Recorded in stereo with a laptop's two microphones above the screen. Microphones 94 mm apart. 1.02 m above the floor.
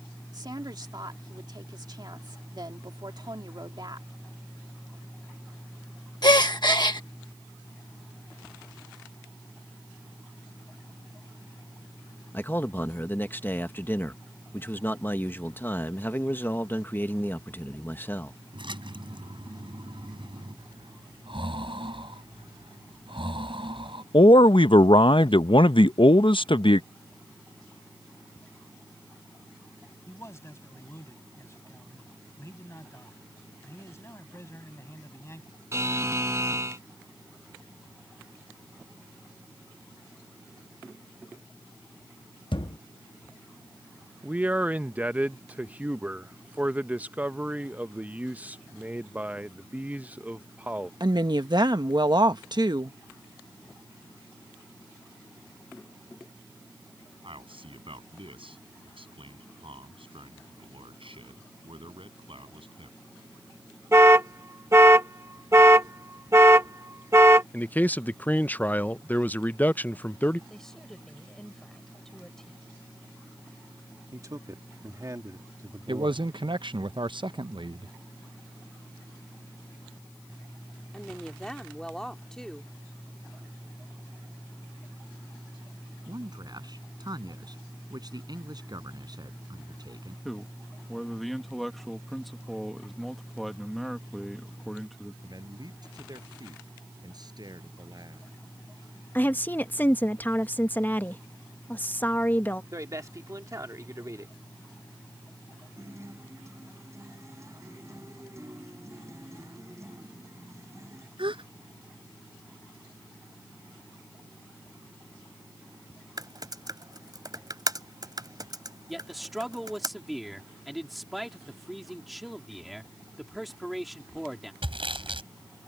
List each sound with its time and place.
0.3 s a woman speaking: 55° right (ahead or behind)
6.2 s a gasp: 55° left (ahead or behind)
12.3 s a man speaking: 25° left (ahead or behind)
18.5 s a splash: 70° right (ahead or behind)
20.6 s breathing: 75° right (ahead or behind)
24.1 s a man speaking: 70° left (ahead or behind)
30.1 s a man speaking: 30° left (ahead or behind)
35.7 s a buzzer: 35° right (ahead or behind)
42.5 s a thud: 70° left (ahead or behind)
44.2 s a man speaking: 15° right (ahead or behind)
51.0 s a woman speaking: 55° right (ahead or behind)
57.2 s a man speaking: 85° right
63.9 s an alarm: 35° right (ahead or behind)
67.5 s a man speaking: 20° left (ahead or behind)
70.5 s a woman speaking: 5° left (ahead or behind)
74.1 s a man speaking: 40° right (ahead or behind)
75.9 s a man speaking: 65° right (ahead or behind)
80.9 s a woman speaking: 5° left (ahead or behind)
86.1 s a man speaking: 50° right (ahead or behind)
90.2 s a man speaking: centre (ahead or behind)
95.2 s a man speaking: 50° right (ahead or behind)
99.2 s a woman speaking: 20° left (ahead or behind)
102.7 s a man speaking: 40° right (ahead or behind)
105.8 s a guitar: 35° right (ahead or behind)
111.2 s a gasp: 80° right
116.2 s typing on a keyboard: 45° right (ahead or behind)
118.9 s a man speaking: centre (ahead or behind)
124.6 s sawing: 85° right